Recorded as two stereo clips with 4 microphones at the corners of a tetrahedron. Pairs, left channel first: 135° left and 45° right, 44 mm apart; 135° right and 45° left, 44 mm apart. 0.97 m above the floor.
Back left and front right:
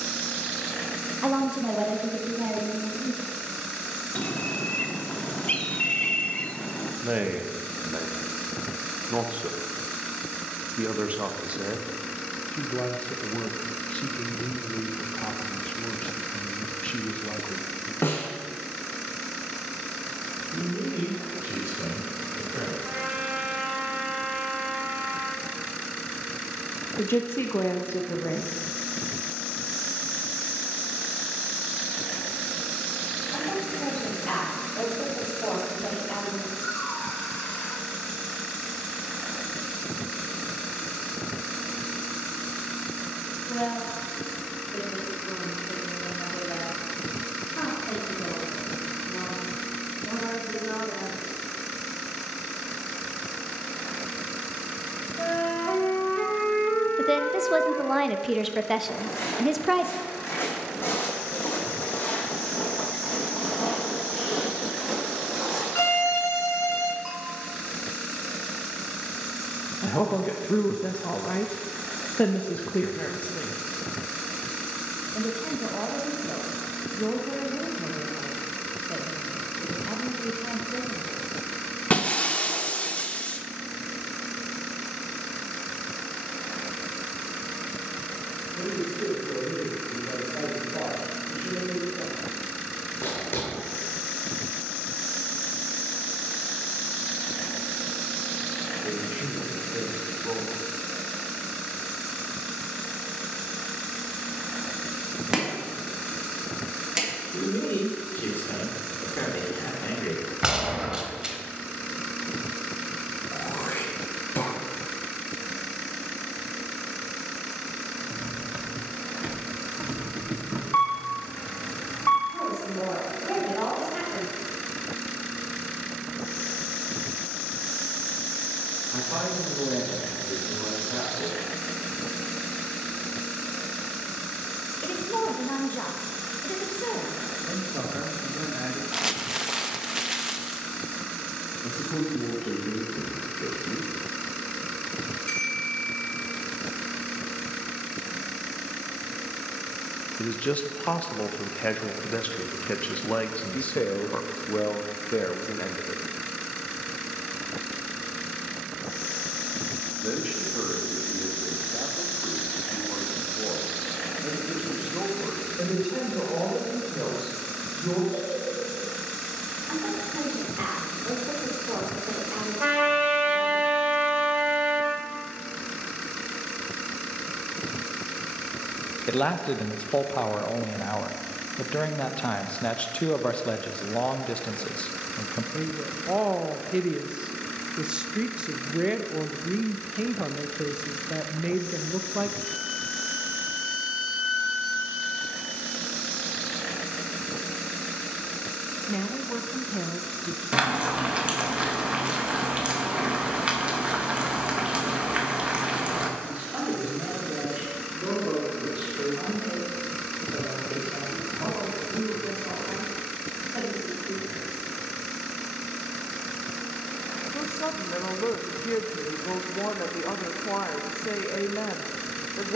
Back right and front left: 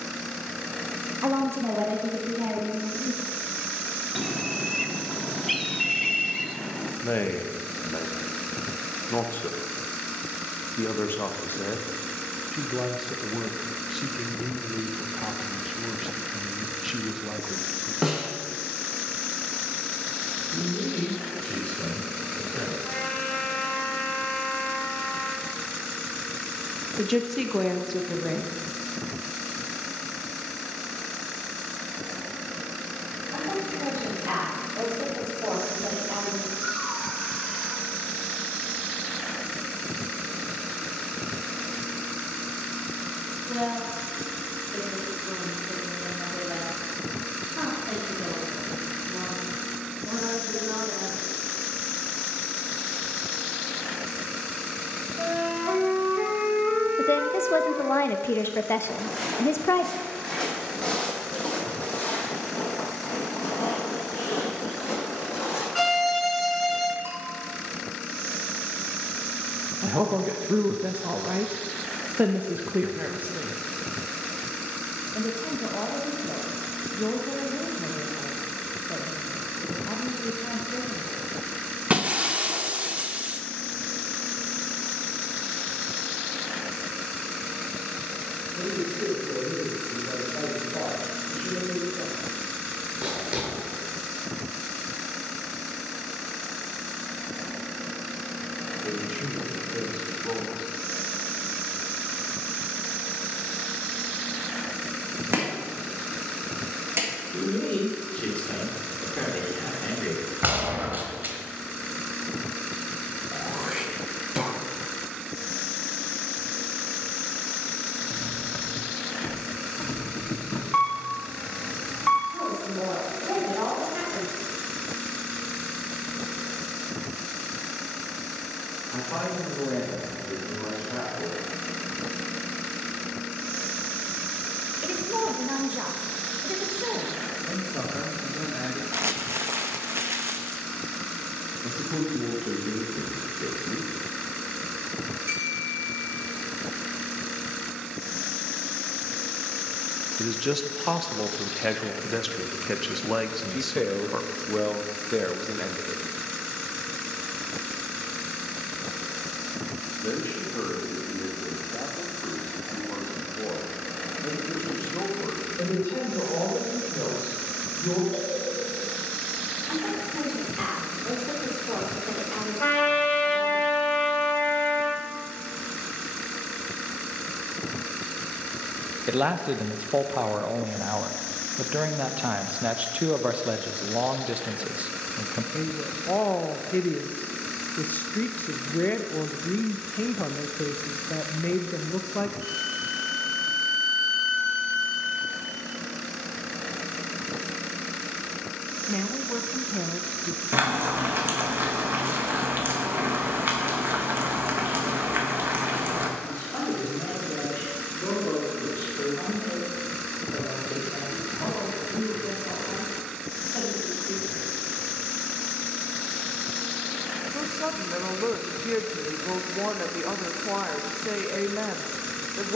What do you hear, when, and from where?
1.2 s a woman speaking: 25° left, 1.1 m; by 3.3 s 5° right, 2.0 m
4.2 s a bird: 135° left, 0.5 m
7.0 s a man speaking: 100° right, 0.7 m
12.5 s a man speaking: 125° left, 0.7 m
18.0 s a snare drum: 125° left, 1.4 m
20.5 s a man speaking: 75° right, 3.5 m
22.8 s a trumpet: 95° right, 1.3 m
27.0 s a woman speaking: 135° left, 0.9 m
33.3 s a woman speaking: 65° left, 4.5 m
36.6 s laughter: 130° left, 3 m
43.5 s a woman speaking: 120° left, 2.0 m
50.0 s a woman speaking: 15° left, 1.5 m
55.2 s a flute: 95° left, 1.5 m
57.0 s a woman speaking: 130° right, 0.5 m
58.9 s footsteps: 135° left, 4 m; by 65.7 s 120° right, 3.5 m
65.8 s a violin: 135° left, 0.7 m
67.0 s a bell: 25° left, 2 m
69.8 s a woman speaking: 85° left, 0.6 m
75.2 s a woman speaking: 125° right, 1.1 m
81.9 s breaking glass: 85° left, 0.6 m
88.5 s a man speaking: 65° right, 4 m
93.0 s writing: 105° left, 1.9 m
98.8 s a man speaking: 30° right, 2.5 m
105.3 s chopping: 25° left, 1.7 m
107.3 s a man speaking: 165° left, 2 m
110.4 s a gunshot: 20° left, 1.2 m
113.3 s throat clearing: 115° left, 1.3 m
118.1 s cutlery clinking: 100° right, 0.8 m
120.7 s a camera shutter: 150° left, 2.0 m
122.3 s a woman speaking: 40° left, 3.5 m
128.9 s a woman speaking: 90° right, 4 m
134.8 s a woman speaking: 100° left, 1.1 m
137.4 s a man speaking: 45° right, 1.3 m
138.9 s crumpling: 30° left, 0.7 m
141.6 s a man speaking: 110° left, 1.1 m
145.3 s a bell: 75° left, 4.5 m
150.2 s a man speaking: 130° left, 0.6 m
153.4 s a man speaking: 140° left, 0.6 m
160.0 s a man speaking: 115° right, 1.3 m
165.6 s a woman speaking: 130° right, 3.5 m
168.1 s a giggle: 75° right, 3 m
169.7 s a woman speaking: 35° right, 2.5 m
172.6 s a trumpet: 95° right, 2 m
179.1 s a man speaking: 90° left, 0.6 m
185.5 s a woman speaking: 105° right, 0.5 m
192.4 s a violin: 105° left, 3.5 m
198.9 s a woman speaking: 175° right, 0.6 m
200.5 s frying: 15° left, 1.0 m
206.2 s a man speaking: 105° right, 3 m
211.3 s a woman speaking: 70° right, 2 m
217.3 s a woman speaking: 130° left, 0.7 m